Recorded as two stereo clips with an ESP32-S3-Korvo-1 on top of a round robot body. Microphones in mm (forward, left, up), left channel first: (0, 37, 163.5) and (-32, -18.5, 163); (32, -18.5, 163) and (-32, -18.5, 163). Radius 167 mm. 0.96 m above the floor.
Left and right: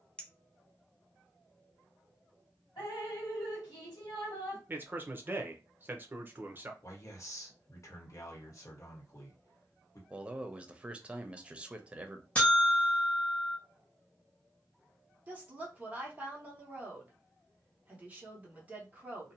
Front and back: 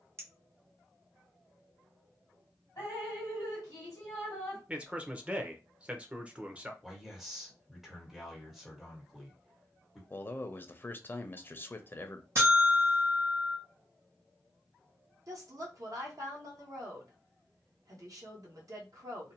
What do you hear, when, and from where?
0.2 s a clink: 135° left, 0.6 m
2.8 s dripping: 45° left, 1.1 m
4.7 s a man speaking: 130° right, 0.8 m
6.8 s a man speaking: 95° left, 1.3 m
10.1 s a man speaking: 50° right, 0.6 m
12.3 s a buzzer: 130° left, 0.5 m
15.3 s a woman speaking: 175° left, 1.3 m